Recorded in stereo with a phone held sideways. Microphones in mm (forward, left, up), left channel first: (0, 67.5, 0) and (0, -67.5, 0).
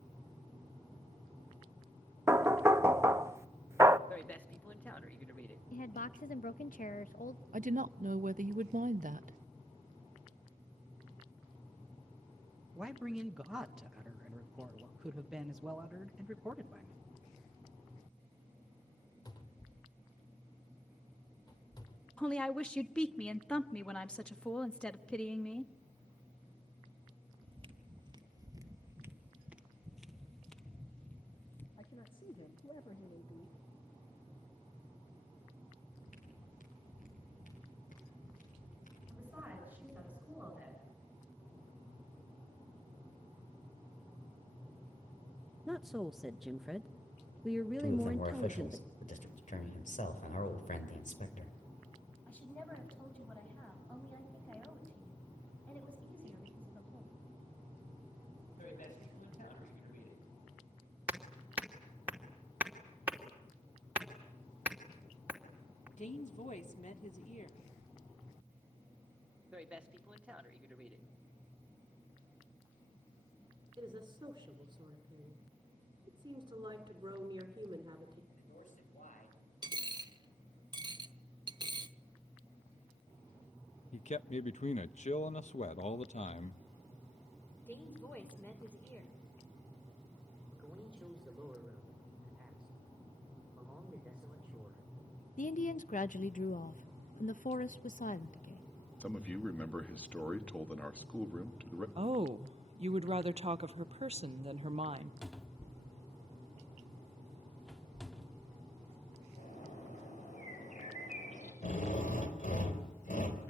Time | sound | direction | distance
2.3 | knocking | 20° right (ahead or behind) | 0.6 m
4.1 | a man speaking | 10° left (ahead or behind) | 2 m
5.7 | a woman speaking | 85° left | 0.6 m
7.5 | a woman speaking | 80° right | 0.7 m
12.8 | a man speaking | 5° right (ahead or behind) | 1.3 m
19.2 | a cupboard door | 30° left (ahead or behind) | 2.5 m
22.2 | a woman speaking | 5° left (ahead or behind) | 1.3 m
27.4 | footsteps | 45° right (ahead or behind) | 1.5 m
31.8 | a man speaking | 40° left (ahead or behind) | 1.4 m
35.9 | footsteps | 80° left | 8 m
39.1 | a woman speaking | 10° right (ahead or behind) | 6.5 m
45.7 | a woman speaking | 5° right (ahead or behind) | 0.6 m
47.8 | a man speaking | 70° left (ahead or behind) | 4 m
52.3 | a woman speaking | 10° left (ahead or behind) | 6 m
58.6 | a man speaking | 75° left (ahead or behind) | 8 m
61.1 | hammering | 15° right (ahead or behind) | 2.5 m
66.0 | a woman speaking | 65° left (ahead or behind) | 2.5 m
69.5 | a man speaking | 10° right (ahead or behind) | 2.5 m
73.8 | a woman speaking | 30° right (ahead or behind) | 3 m
78.3 | a man speaking | 75° left (ahead or behind) | 6.5 m
79.6 | a dropped coin | 30° right (ahead or behind) | 0.7 m
83.9 | a man speaking | 60° left (ahead or behind) | 0.7 m
87.7 | a woman speaking | 15° left (ahead or behind) | 4.5 m
90.5 | a man speaking | 5° right (ahead or behind) | 3.5 m
95.4 | a woman speaking | 75° left (ahead or behind) | 0.8 m
99.0 | a man speaking | 10° left (ahead or behind) | 1.9 m
102.0 | a woman speaking | 50° right (ahead or behind) | 0.7 m
105.2 | a cupboard door | 5° left (ahead or behind) | 1.1 m
109.4 | a bird | 65° left (ahead or behind) | 6.5 m
111.6 | a drill | 75° left (ahead or behind) | 3 m